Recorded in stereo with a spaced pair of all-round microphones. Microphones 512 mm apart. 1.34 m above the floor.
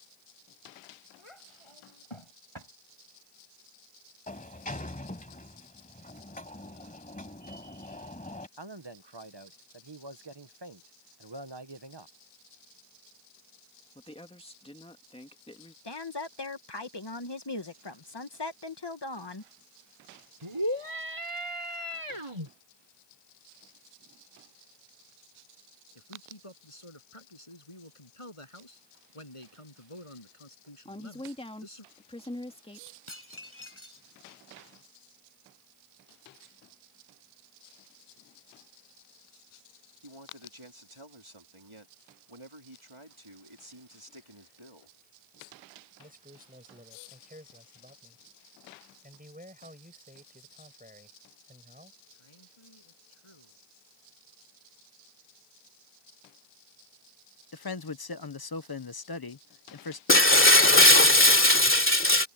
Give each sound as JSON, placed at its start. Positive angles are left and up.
{"t": 1.2, "sound": "a child speaking", "side_deg": 80}
{"t": 2.5, "sound": "a drawer", "side_deg": -55}
{"t": 4.3, "sound": "a sliding door", "side_deg": 15}
{"t": 8.6, "sound": "a man speaking", "side_deg": -50}
{"t": 13.9, "sound": "a man speaking", "side_deg": 10}
{"t": 15.8, "sound": "a woman speaking", "side_deg": 50}
{"t": 20.4, "sound": "a scream", "side_deg": -75}
{"t": 25.9, "sound": "a man speaking", "side_deg": 90}
{"t": 30.9, "sound": "a woman speaking", "side_deg": 10}
{"t": 33.1, "sound": "dishes clattering", "side_deg": 65}
{"t": 40.0, "sound": "a man speaking", "side_deg": -70}
{"t": 46.0, "sound": "a man speaking", "side_deg": -15}
{"t": 52.1, "sound": "a man speaking", "side_deg": 65}
{"t": 57.5, "sound": "a man speaking", "side_deg": 45}
{"t": 60.1, "sound": "breaking glass", "side_deg": 25}